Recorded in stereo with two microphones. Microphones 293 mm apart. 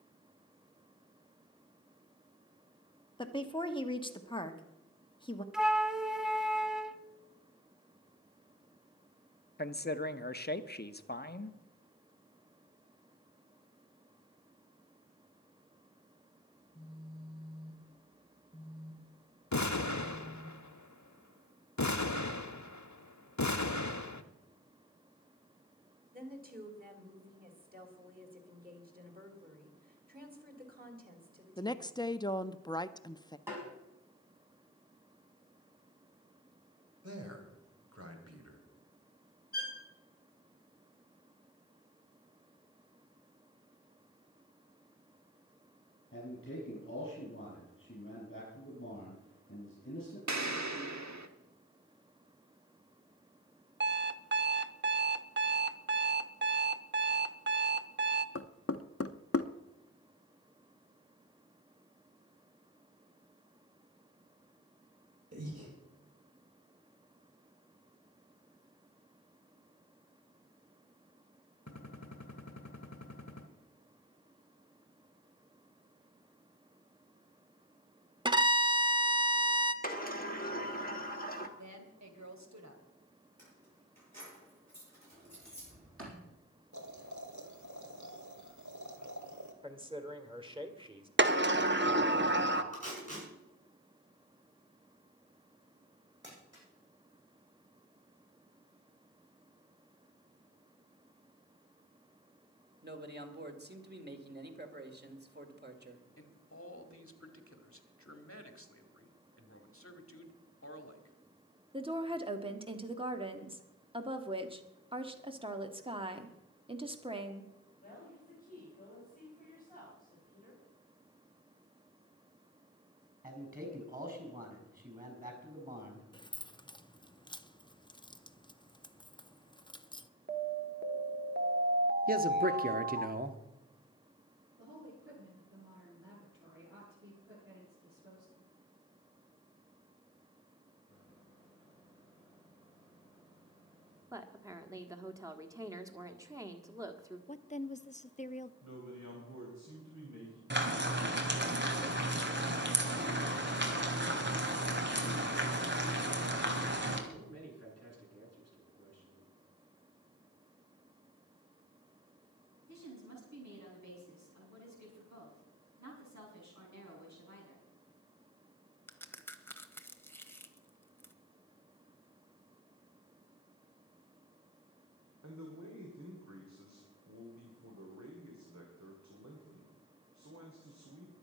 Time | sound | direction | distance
3.2 | a woman speaking | 15° left (ahead or behind) | 1.1 m
5.5 | a flute | centre (ahead or behind) | 0.7 m
9.6 | a man speaking | 35° left (ahead or behind) | 0.8 m
16.6 | a phone buzzing | 15° right (ahead or behind) | 8.5 m
19.5 | an explosion | 75° left (ahead or behind) | 0.8 m
26.1 | a woman speaking | 30° right (ahead or behind) | 3 m
31.6 | a woman speaking | 15° left (ahead or behind) | 0.5 m
33.5 | a snare drum | 10° right (ahead or behind) | 6 m
37.0 | a man speaking | 60° right (ahead or behind) | 3 m
39.5 | a violin | 35° left (ahead or behind) | 6 m
46.1 | a man speaking | 40° left (ahead or behind) | 6 m
50.3 | an explosion | 70° right (ahead or behind) | 1.1 m
53.8 | an alarm clock | 40° right (ahead or behind) | 0.6 m
58.4 | knocking | 55° left (ahead or behind) | 0.6 m
65.3 | breathing | 60° right (ahead or behind) | 6 m
71.7 | a gunshot | 60° left (ahead or behind) | 1.5 m
78.2 | a violin | 15° right (ahead or behind) | 0.6 m
79.8 | a sliding door | 30° left (ahead or behind) | 1.5 m
81.6 | a woman speaking | 70° right (ahead or behind) | 2.5 m
83.4 | keys jangling | 65° right (ahead or behind) | 9 m
85.1 | a sliding door | 45° right (ahead or behind) | 5 m
86.7 | boiling | 80° right | 2 m
89.6 | a man speaking | 20° right (ahead or behind) | 1.9 m
91.2 | a sliding door | 40° right (ahead or behind) | 1.0 m
92.7 | tape being pulled | 25° left (ahead or behind) | 7 m
96.2 | crumpling | 40° right (ahead or behind) | 7.5 m
102.8 | a man speaking | 35° right (ahead or behind) | 2 m
106.2 | a man speaking | 50° left (ahead or behind) | 1.9 m
111.7 | a woman speaking | 20° right (ahead or behind) | 1.5 m
117.8 | a woman speaking | 30° left (ahead or behind) | 5 m
123.2 | a man speaking | 30° right (ahead or behind) | 5 m
126.1 | keys jangling | 15° left (ahead or behind) | 0.5 m
130.3 | an alarm | 35° right (ahead or behind) | 1.1 m
132.1 | a man speaking | 30° right (ahead or behind) | 1.2 m
134.6 | a woman speaking | 50° right (ahead or behind) | 9.5 m
140.9 | a microwave | 10° left (ahead or behind) | 8 m
144.1 | a woman speaking | 10° right (ahead or behind) | 1.5 m
147.3 | a woman speaking | 25° left (ahead or behind) | 0.5 m
148.6 | a man speaking | 75° right (ahead or behind) | 4 m
150.5 | frying | 40° right (ahead or behind) | 2.0 m
157.1 | a man speaking | 60° right (ahead or behind) | 8 m
162.7 | a woman speaking | 75° right (ahead or behind) | 7 m
168.9 | a crack | 5° left (ahead or behind) | 1.0 m
175.2 | a man speaking | 70° right (ahead or behind) | 2.5 m